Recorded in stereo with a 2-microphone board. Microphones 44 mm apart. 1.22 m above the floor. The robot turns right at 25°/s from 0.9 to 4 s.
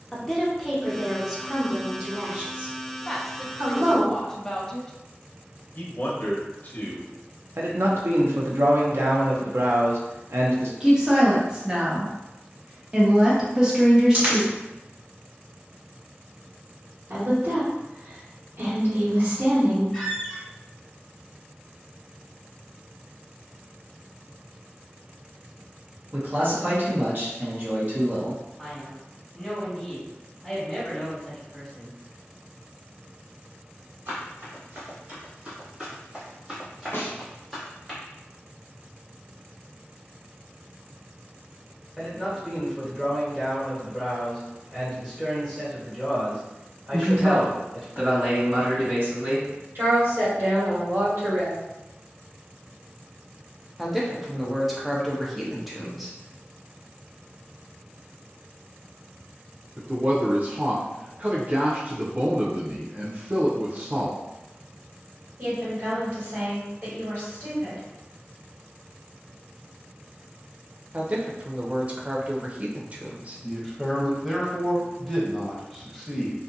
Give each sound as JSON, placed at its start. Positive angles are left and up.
{"t": 0.1, "sound": "a woman speaking", "side_deg": 0, "distance_m": 0.9}
{"t": 3.0, "sound": "a woman speaking", "side_deg": 0, "distance_m": 0.5}
{"t": 5.8, "sound": "a man speaking", "side_deg": 45, "distance_m": 0.8}
{"t": 7.6, "sound": "a man speaking", "side_deg": -75, "distance_m": 0.5}
{"t": 10.8, "sound": "a woman speaking", "side_deg": -15, "distance_m": 0.8}
{"t": 14.1, "sound": "a dropped coin", "side_deg": -50, "distance_m": 1.7}
{"t": 17.1, "sound": "a woman speaking", "side_deg": -70, "distance_m": 1.1}
{"t": 19.9, "sound": "a squeak", "side_deg": 5, "distance_m": 1.8}
{"t": 26.1, "sound": "a man speaking", "side_deg": -45, "distance_m": 1.1}
{"t": 28.6, "sound": "a man speaking", "side_deg": 5, "distance_m": 1.6}
{"t": 34.1, "sound": "running footsteps", "side_deg": -50, "distance_m": 1.8}
{"t": 36.9, "sound": "a snare drum", "side_deg": 70, "distance_m": 0.7}
{"t": 42.0, "sound": "a man speaking", "side_deg": -5, "distance_m": 1.5}
{"t": 46.9, "sound": "a man speaking", "side_deg": -60, "distance_m": 2.0}
{"t": 49.8, "sound": "a woman speaking", "side_deg": -65, "distance_m": 1.2}
{"t": 53.8, "sound": "a man speaking", "side_deg": 0, "distance_m": 0.6}
{"t": 59.8, "sound": "a man speaking", "side_deg": -45, "distance_m": 0.5}
{"t": 65.4, "sound": "a woman speaking", "side_deg": -60, "distance_m": 1.8}
{"t": 70.9, "sound": "a man speaking", "side_deg": -35, "distance_m": 0.5}
{"t": 73.4, "sound": "a man speaking", "side_deg": 0, "distance_m": 0.7}